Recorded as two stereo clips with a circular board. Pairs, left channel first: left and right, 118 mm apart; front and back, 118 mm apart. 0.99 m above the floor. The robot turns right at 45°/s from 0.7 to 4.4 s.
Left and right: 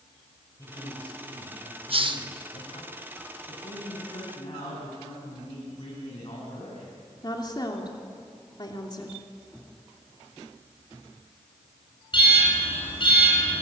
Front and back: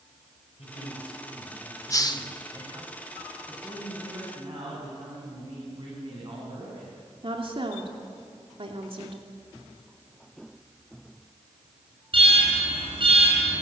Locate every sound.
0.6 s a man speaking: 25° left, 5.5 m; by 2.9 s 125° left, 5.5 m
1.9 s a hiss: 60° right, 1.2 m; by 2.3 s 45° right, 1.2 m
3.5 s a man speaking: 90° left, 7 m; by 7.0 s 130° left, 7 m
7.2 s a woman speaking: 140° left, 2.5 m
12.1 s an alarm: 140° left, 9.5 m